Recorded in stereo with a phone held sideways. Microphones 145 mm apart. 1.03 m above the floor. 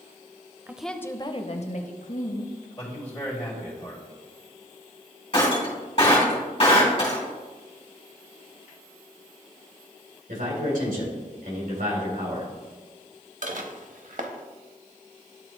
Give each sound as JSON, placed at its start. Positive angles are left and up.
{"t": 0.7, "sound": "a woman speaking", "side_deg": -15, "distance_m": 0.5}
{"t": 2.8, "sound": "a man speaking", "side_deg": 15, "distance_m": 3.0}
{"t": 5.3, "sound": "breaking glass", "side_deg": 40, "distance_m": 2.5}
{"t": 10.3, "sound": "a man speaking", "side_deg": -75, "distance_m": 3.0}
{"t": 13.4, "sound": "dishes clattering", "side_deg": -65, "distance_m": 0.8}